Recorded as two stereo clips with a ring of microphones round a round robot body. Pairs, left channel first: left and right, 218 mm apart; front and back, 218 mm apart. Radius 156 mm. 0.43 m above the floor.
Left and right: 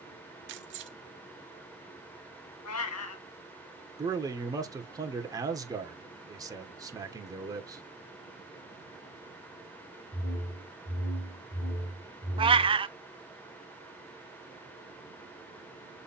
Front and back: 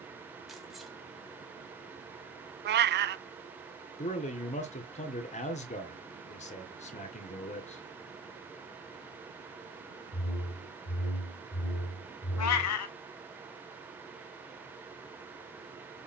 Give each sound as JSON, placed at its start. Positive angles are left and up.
{"t": 0.5, "sound": "keys jangling", "azimuth_deg": -90, "distance_m": 1.0}
{"t": 2.6, "sound": "a cat meowing", "azimuth_deg": 130, "distance_m": 0.5}
{"t": 4.0, "sound": "a man speaking", "azimuth_deg": -30, "distance_m": 1.5}
{"t": 10.1, "sound": "a whoosh", "azimuth_deg": 25, "distance_m": 3.0}
{"t": 12.4, "sound": "a cat meowing", "azimuth_deg": -20, "distance_m": 0.7}